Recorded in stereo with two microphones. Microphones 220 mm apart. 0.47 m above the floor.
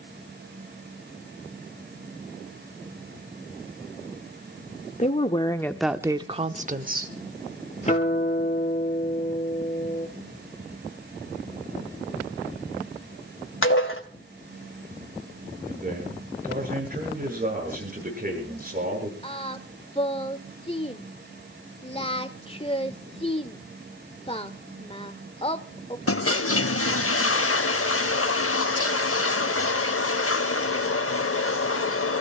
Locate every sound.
5.0 s a woman speaking: 35° left (ahead or behind), 1.0 m; by 7.1 s 45° right (ahead or behind), 1.3 m
7.9 s a guitar: 30° left (ahead or behind), 3.5 m
13.6 s dishes clattering: 65° left (ahead or behind), 1.6 m
15.7 s a man speaking: 40° right (ahead or behind), 8 m
19.2 s singing: 25° left (ahead or behind), 0.8 m
26.1 s a toilet flushing: 85° left, 0.5 m